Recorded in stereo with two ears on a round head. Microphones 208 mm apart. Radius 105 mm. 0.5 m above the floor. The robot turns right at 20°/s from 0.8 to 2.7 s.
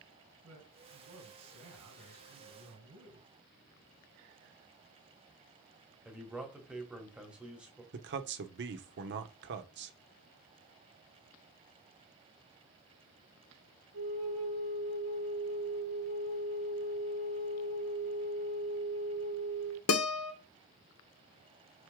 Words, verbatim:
But it wasn't sad, it was kind of real blue. Have you brought the paper and pencil you spoke? The cuts of beef were not cuts.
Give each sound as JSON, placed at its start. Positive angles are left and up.
{"t": 0.4, "sound": "a man speaking", "azimuth_deg": -100, "distance_m": 4.0}
{"t": 6.0, "sound": "a man speaking", "side_deg": -5, "distance_m": 2.0}
{"t": 7.9, "sound": "a man speaking", "side_deg": -50, "distance_m": 1.0}
{"t": 13.9, "sound": "a flute", "side_deg": -70, "distance_m": 3.5}
{"t": 19.9, "sound": "a guitar", "side_deg": 65, "distance_m": 0.9}